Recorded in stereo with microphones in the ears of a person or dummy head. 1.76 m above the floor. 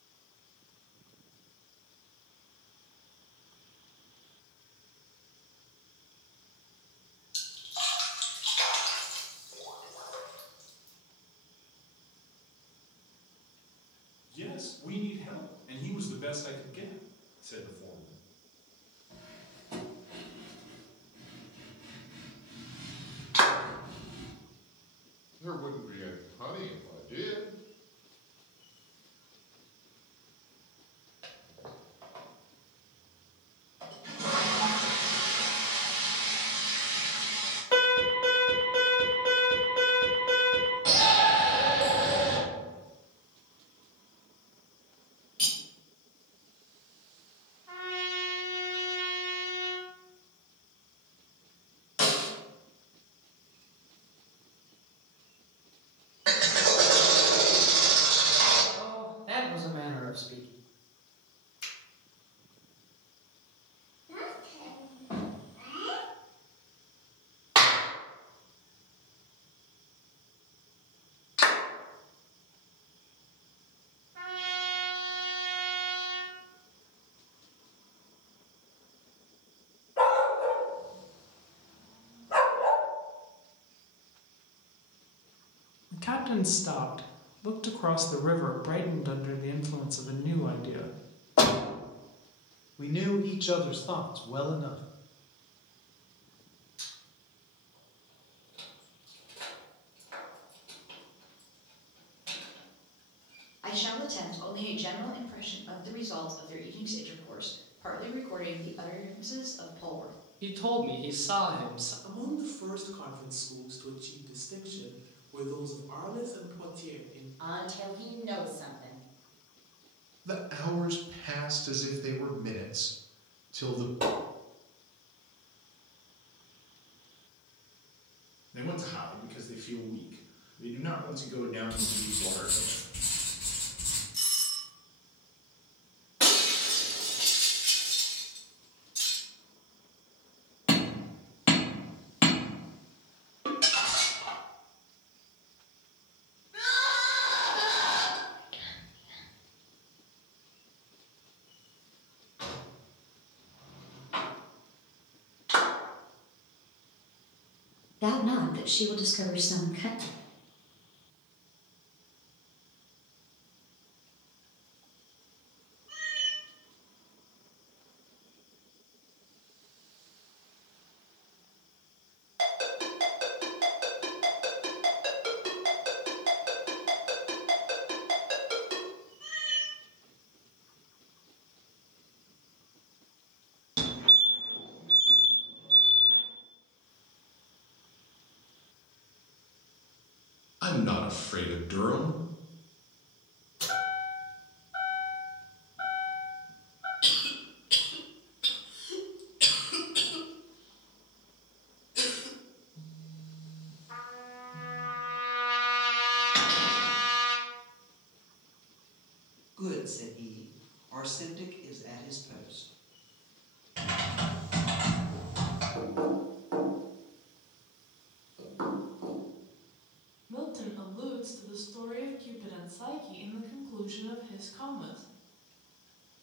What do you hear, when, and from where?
7.3 s a splash: 30° left (ahead or behind), 0.6 m
14.3 s a man speaking: 45° left (ahead or behind), 0.8 m
19.1 s cutlery clinking: 25° right (ahead or behind), 0.9 m
23.3 s a clap: 15° right (ahead or behind), 1.5 m
25.4 s a man speaking: 10° left (ahead or behind), 0.5 m
31.2 s a toilet flushing: 15° right (ahead or behind), 0.6 m
37.7 s an alarm: 20° left (ahead or behind), 1.1 m
40.9 s a shout: 60° right (ahead or behind), 1.1 m
45.4 s cutlery clinking: centre (ahead or behind), 1.0 m
47.7 s a trumpet: 10° right (ahead or behind), 0.8 m
52.0 s a snare drum: 35° left (ahead or behind), 0.7 m
56.3 s a drill: 55° right (ahead or behind), 0.5 m
58.7 s a man speaking: 30° right (ahead or behind), 0.8 m
61.6 s a finger snap: 40° left (ahead or behind), 1.3 m
64.1 s a child speaking: 20° left (ahead or behind), 1.2 m
67.5 s a clap: 25° right (ahead or behind), 1.0 m
71.4 s a clap: 50° left (ahead or behind), 0.9 m
74.2 s a trumpet: 50° right (ahead or behind), 0.9 m
80.0 s a dog barking: 20° left (ahead or behind), 1.2 m
85.9 s a woman speaking: 70° left (ahead or behind), 0.6 m
91.4 s a door slam: 55° left (ahead or behind), 1.0 m
92.8 s a man speaking: 25° left (ahead or behind), 0.5 m
96.8 s a squeak: 15° right (ahead or behind), 0.6 m
103.6 s a woman speaking: 20° left (ahead or behind), 0.8 m
110.4 s a man speaking: 50° right (ahead or behind), 0.6 m
112.0 s a woman speaking: 55° right (ahead or behind), 0.9 m
117.4 s a woman speaking: 45° right (ahead or behind), 0.7 m
120.2 s a man speaking: 75° right (ahead or behind), 0.5 m
124.0 s a splash: 25° right (ahead or behind), 1.5 m
128.5 s a man speaking: 75° left (ahead or behind), 1.4 m
131.7 s writing: 30° left (ahead or behind), 1.7 m
134.1 s a doorbell: 20° left (ahead or behind), 1.3 m
136.2 s breaking glass: 5° left (ahead or behind), 1.2 m
140.7 s hammering: 25° left (ahead or behind), 0.8 m
143.4 s crumpling: 20° right (ahead or behind), 0.5 m
146.5 s crying: 20° left (ahead or behind), 1.3 m
148.3 s whispering: 20° left (ahead or behind), 0.6 m
152.4 s a drawer: 25° left (ahead or behind), 0.9 m
155.5 s a clap: 35° right (ahead or behind), 1.0 m
158.0 s a woman speaking: 30° left (ahead or behind), 0.6 m
160.0 s a microwave: 60° right (ahead or behind), 1.5 m
165.9 s a cat meowing: 35° left (ahead or behind), 1.8 m
172.4 s a ringtone: 55° right (ahead or behind), 1.4 m
179.2 s a cat meowing: 10° right (ahead or behind), 1.5 m
183.8 s a fire alarm: 25° right (ahead or behind), 0.8 m
190.6 s a man speaking: 60° left (ahead or behind), 0.6 m
193.6 s a chime: 25° left (ahead or behind), 1.8 m
197.0 s a cough: 55° left (ahead or behind), 1.1 m
202.6 s a phone buzzing: 35° left (ahead or behind), 1.4 m
203.9 s a trumpet: 30° left (ahead or behind), 1.3 m
206.3 s a cupboard door: 5° left (ahead or behind), 0.9 m
209.6 s a woman speaking: 60° right (ahead or behind), 1.1 m
213.8 s typing on a keyboard: 30° right (ahead or behind), 0.9 m
215.8 s knocking: 60° right (ahead or behind), 0.7 m
220.3 s a woman speaking: 75° right (ahead or behind), 1.3 m